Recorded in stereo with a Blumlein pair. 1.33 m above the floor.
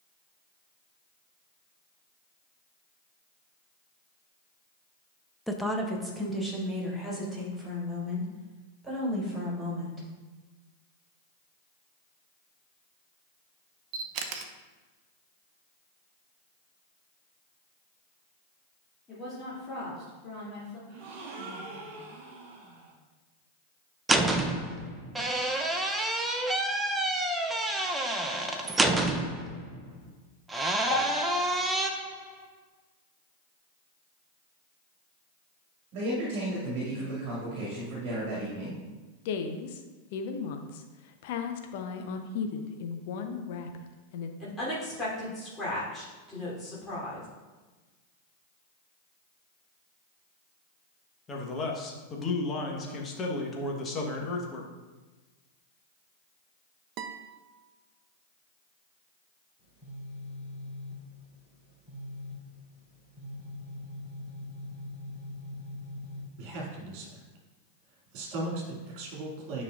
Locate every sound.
5.5 s a woman speaking: straight ahead, 0.7 m; by 10.1 s 5° right, 6 m
13.9 s a camera shutter: 40° right, 0.7 m
19.1 s a woman speaking: 20° left, 3 m
20.9 s a gasp: 45° right, 1.2 m
24.1 s a door slam: 10° right, 0.7 m
30.9 s a piano: 50° left, 3 m
35.9 s a man speaking: 40° right, 2.5 m
39.2 s a woman speaking: 50° left, 0.8 m
44.4 s a woman speaking: 15° left, 3.5 m
51.3 s a man speaking: 25° left, 1.4 m
57.0 s a guitar: 40° right, 0.6 m
59.6 s a phone buzzing: 30° left, 3 m
66.4 s a man speaking: 45° right, 2.5 m